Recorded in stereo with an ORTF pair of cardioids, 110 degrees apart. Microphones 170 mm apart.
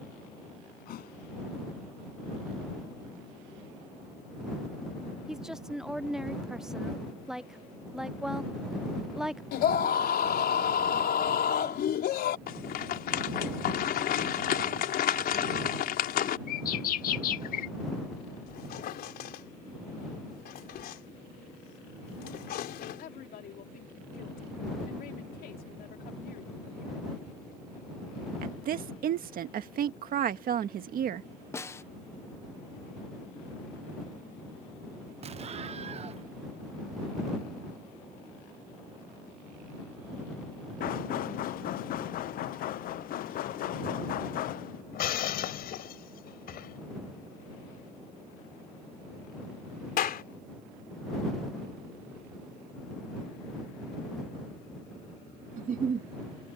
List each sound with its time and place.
0.9 s a thud: 70° left
5.3 s a woman speaking: 5° right
9.5 s a scream: 70° left
12.5 s a rattle: 60° left
16.5 s a bird: 55° left
18.5 s a squeak: 65° left
23.0 s a woman speaking: 60° left
28.4 s a woman speaking: 65° right
31.5 s a snare drum: 15° left
35.2 s an explosion: 40° right
40.8 s knocking: 60° left
44.9 s breaking glass: 65° left
50.0 s a clap: 60° left
55.6 s a giggle: 50° right